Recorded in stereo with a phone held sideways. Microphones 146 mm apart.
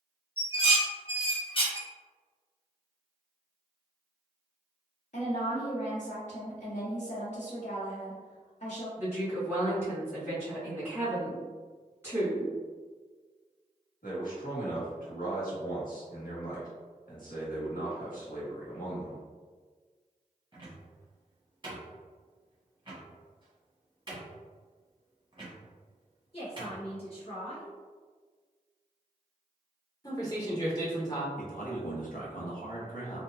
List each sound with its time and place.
0.4 s dishes clattering: 40° left (ahead or behind), 0.7 m
5.1 s a woman speaking: 55° left (ahead or behind), 0.8 m
9.0 s a woman speaking: 15° right (ahead or behind), 1.6 m
14.0 s a man speaking: 75° left (ahead or behind), 1.2 m
20.5 s a cupboard door: 30° right (ahead or behind), 1.1 m
26.3 s a woman speaking: 40° left (ahead or behind), 1.1 m
30.0 s a man speaking: 25° left (ahead or behind), 1.0 m
31.4 s a man speaking: 70° left (ahead or behind), 0.7 m